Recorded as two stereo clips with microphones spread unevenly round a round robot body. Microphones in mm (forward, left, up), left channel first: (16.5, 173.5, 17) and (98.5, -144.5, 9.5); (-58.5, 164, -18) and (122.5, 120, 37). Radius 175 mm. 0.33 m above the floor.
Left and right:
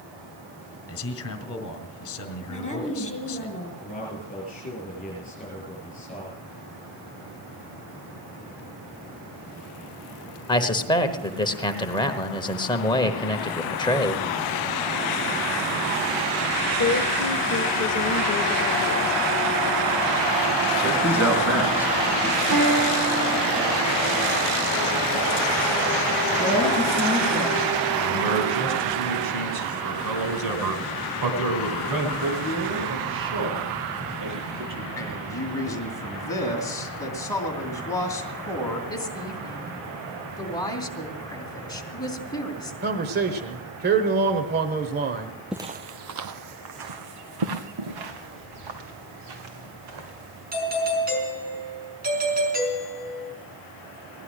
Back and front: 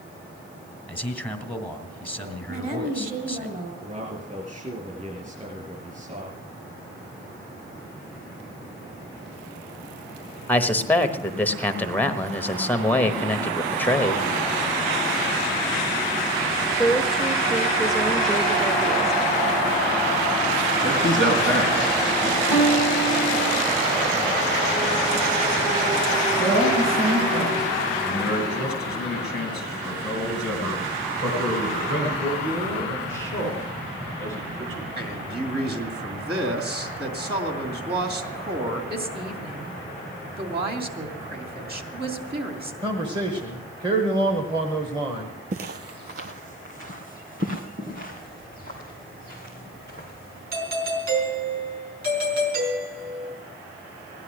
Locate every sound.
0.9 s a man speaking: 90° left, 1.7 m
2.5 s a woman speaking: 35° left, 5 m
3.8 s a man speaking: 40° left, 6 m
10.5 s a man speaking: 165° left, 0.9 m
16.8 s a woman speaking: 95° left, 1.1 m
20.8 s a man speaking: 10° left, 4.5 m
22.5 s a guitar: 15° right, 8 m
26.4 s a woman speaking: 5° right, 4.5 m
28.0 s a man speaking: 95° right, 2.5 m
32.2 s a man speaking: 25° right, 8.5 m
35.0 s a man speaking: 25° left, 2.5 m
38.9 s a woman speaking: 25° left, 3.5 m
42.8 s a man speaking: 90° right, 1.1 m
45.5 s footsteps: 15° left, 0.6 m; by 50.4 s 75° right, 5 m
50.5 s a doorbell: 15° right, 5.5 m